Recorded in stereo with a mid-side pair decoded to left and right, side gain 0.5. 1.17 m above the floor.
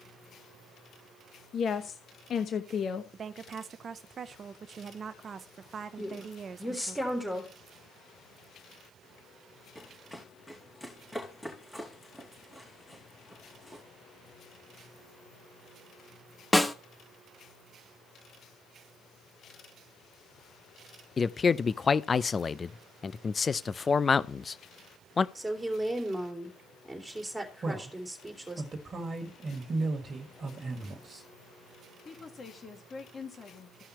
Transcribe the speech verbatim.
Yes, answered Theo. The banker passed across the threshold, which he had not crossed for five and you, thirty years. You scoundrel. It appeared to be quite isolated, and to consist of four mountains. What? So he lay and moaned, and she sat crushed well, and speechless. But the pride and humility of animals. People say she has great insight into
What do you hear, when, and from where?
1.5 s a woman speaking: 50° left, 1.1 m
3.1 s a woman speaking: 45° right, 0.7 m
6.0 s a woman speaking: 5° left, 3.5 m
9.8 s running footsteps: 5° left, 4 m
16.5 s a snare drum: 5° left, 1.0 m
21.2 s a man speaking: 30° left, 0.5 m
25.4 s a woman speaking: 10° right, 3 m
27.6 s a man speaking: 40° right, 1.8 m
32.0 s a woman speaking: 35° left, 2 m